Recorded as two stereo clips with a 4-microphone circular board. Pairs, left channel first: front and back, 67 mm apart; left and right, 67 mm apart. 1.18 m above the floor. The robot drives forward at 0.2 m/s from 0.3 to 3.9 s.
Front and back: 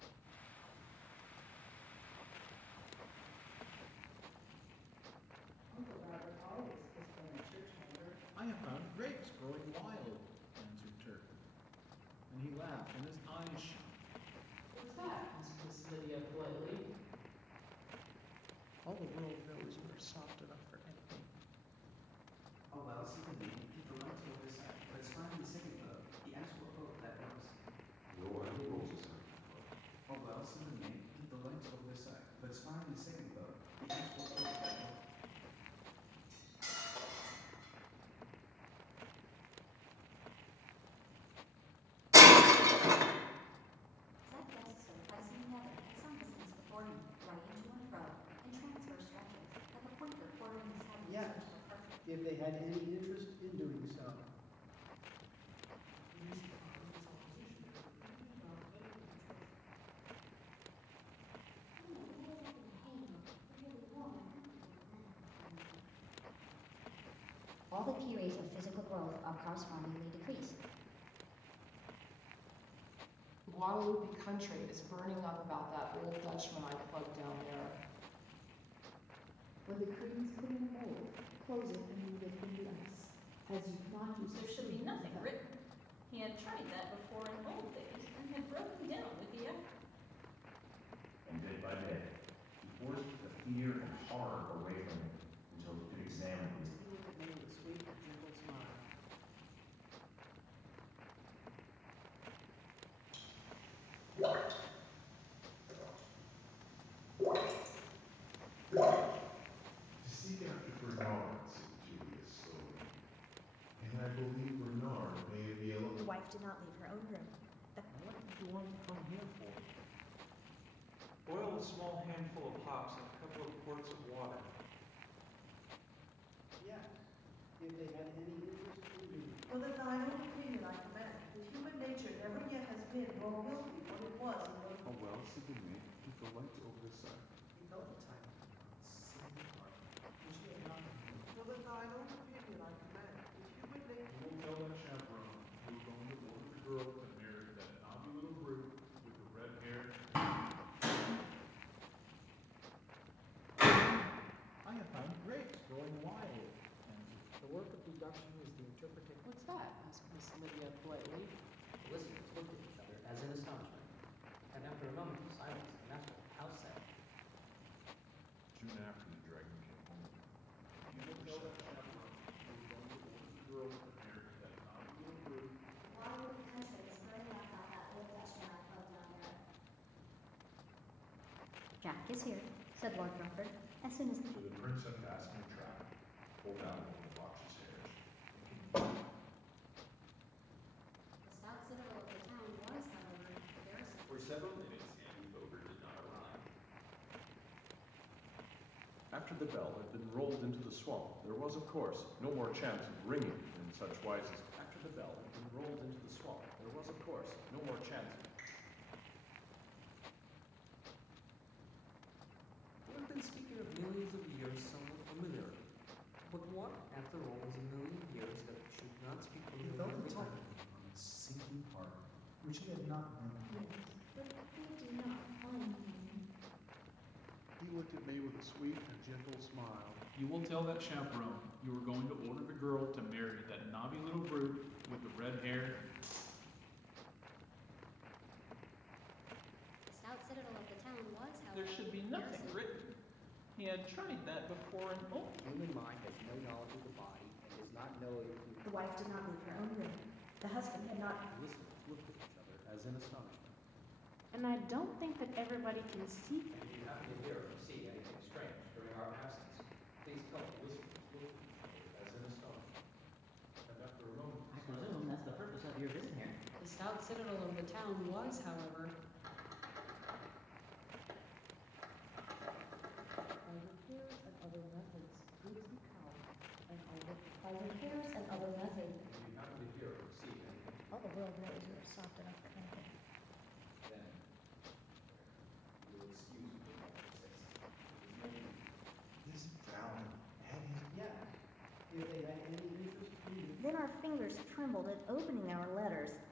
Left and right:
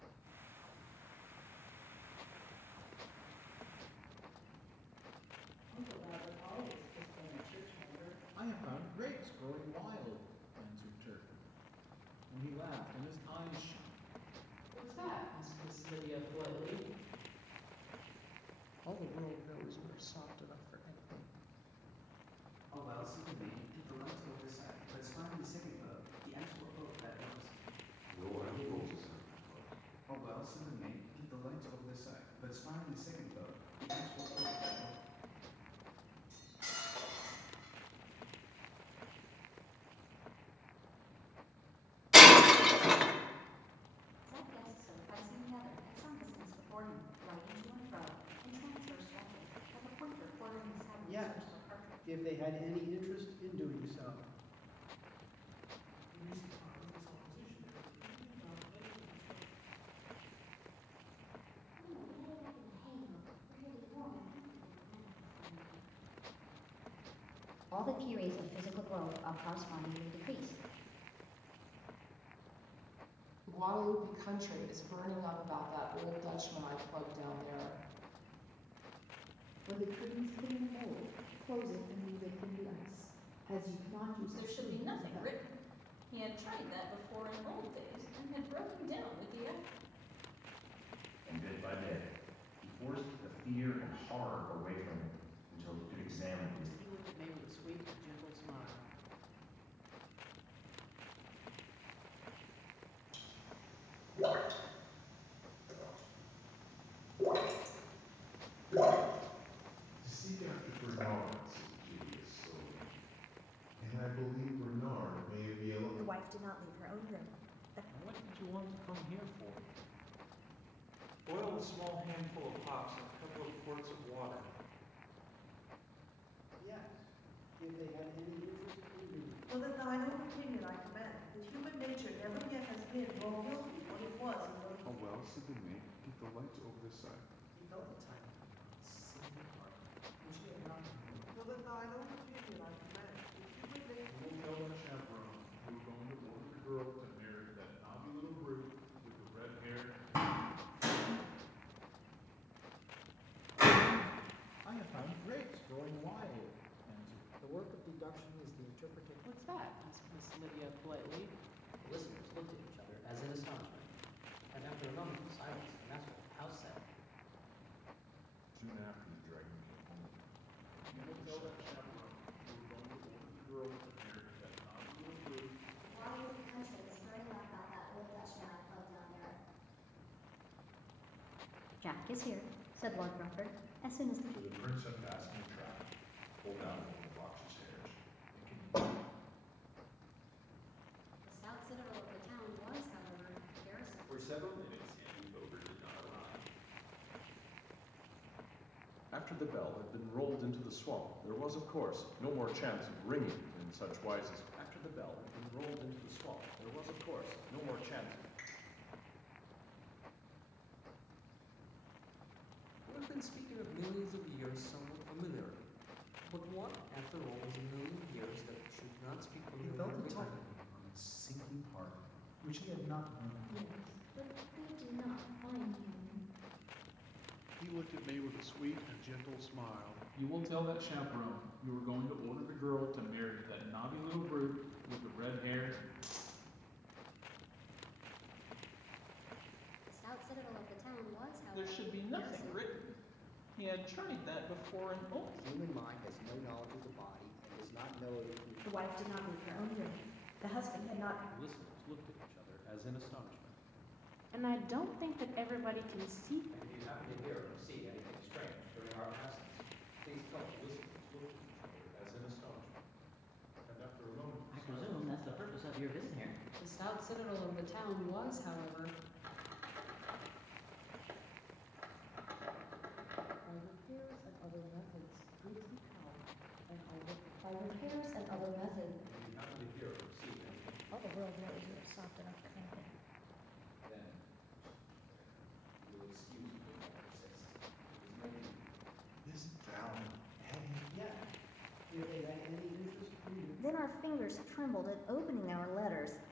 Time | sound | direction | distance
5.7 | a woman speaking | 140° left | 3 m
8.4 | a man speaking | 95° right | 1.2 m
14.7 | a woman speaking | 150° right | 4 m
18.9 | a woman speaking | 95° left | 0.6 m
22.7 | a man speaking | 130° right | 3.5 m
28.1 | a man speaking | 150° right | 2 m
30.1 | a man speaking | 170° left | 1.5 m
33.9 | a doorbell | 100° left | 0.9 m
36.3 | cutlery clinking | 150° right | 4 m
42.1 | breaking glass | 175° right | 0.5 m
44.3 | a woman speaking | 155° right | 2 m
51.1 | a man speaking | 165° right | 1.4 m
56.1 | a man speaking | 150° right | 3.5 m
61.5 | a woman speaking | 150° right | 3.5 m
67.7 | a woman speaking | 165° left | 1.4 m
73.5 | a woman speaking | 105° right | 1.3 m
79.7 | a woman speaking | 140° right | 0.8 m
84.3 | a woman speaking | 120° right | 1.5 m
91.2 | a man speaking | 175° left | 1.9 m
96.8 | a man speaking | 170° right | 0.9 m
103.1 | a pop | 135° right | 2.5 m
110.0 | a man speaking | 110° right | 3.5 m
116.0 | a woman speaking | 75° right | 0.6 m
117.9 | a man speaking | straight behind | 0.9 m
121.3 | a man speaking | 135° right | 1.7 m
126.6 | a man speaking | 110° right | 3 m
129.5 | a woman speaking | 140° left | 3 m
134.8 | a man speaking | 165° right | 0.5 m
137.6 | a man speaking | 130° right | 3 m
141.3 | a woman speaking | 125° left | 1.5 m
144.1 | a man speaking | 125° right | 1.1 m
150.1 | a door slam | 135° right | 4 m
154.7 | a man speaking | 135° left | 0.6 m
157.4 | a man speaking | 65° left | 0.6 m
159.2 | a woman speaking | 150° right | 0.7 m
161.8 | a man speaking | 125° left | 1.5 m
168.6 | a man speaking | 100° right | 1.0 m
170.9 | a man speaking | 175° right | 2.5 m
175.9 | a woman speaking | 140° left | 3.5 m
181.8 | a woman speaking | 135° left | 0.7 m
184.3 | a man speaking | 145° left | 2.5 m
188.7 | a door slam | 75° left | 1.0 m
191.2 | a woman speaking | 165° left | 2 m
194.1 | a man speaking | 140° right | 2 m
199.1 | a man speaking | 125° left | 0.9 m
204.6 | a man speaking | 140° left | 1.1 m
208.4 | a finger snap | 165° left | 3 m
212.9 | a man speaking | 50° left | 0.9 m
219.6 | a man speaking | 165° left | 1.4 m
223.4 | a woman speaking | 175° right | 3 m
227.6 | a man speaking | straight behind | 0.6 m
230.2 | a man speaking | 95° right | 1.0 m
236.0 | a dropped coin | 150° right | 0.8 m
239.9 | a woman speaking | 85° left | 0.8 m
241.5 | a woman speaking | 115° left | 0.9 m
245.3 | a man speaking | 60° left | 0.6 m
248.7 | a woman speaking | 160° left | 0.9 m
251.3 | a man speaking | 155° left | 0.6 m
254.3 | a woman speaking | 135° right | 0.6 m
256.5 | a man speaking | 145° right | 3.5 m
260.5 | a man speaking | straight behind | 3 m
264.5 | a man speaking | 160° right | 0.8 m
266.6 | a woman speaking | 85° left | 1.1 m
269.2 | a squeak | 145° right | 0.5 m
273.5 | a woman speaking | 115° left | 0.8 m
277.4 | a woman speaking | 120° right | 1.5 m
279.0 | a man speaking | 150° left | 1.9 m
280.9 | a woman speaking | 45° right | 0.5 m
283.9 | a man speaking | 145° right | 2 m
289.2 | a man speaking | 170° right | 1.7 m
290.9 | a man speaking | 125° left | 1.6 m
293.6 | a woman speaking | 125° left | 0.6 m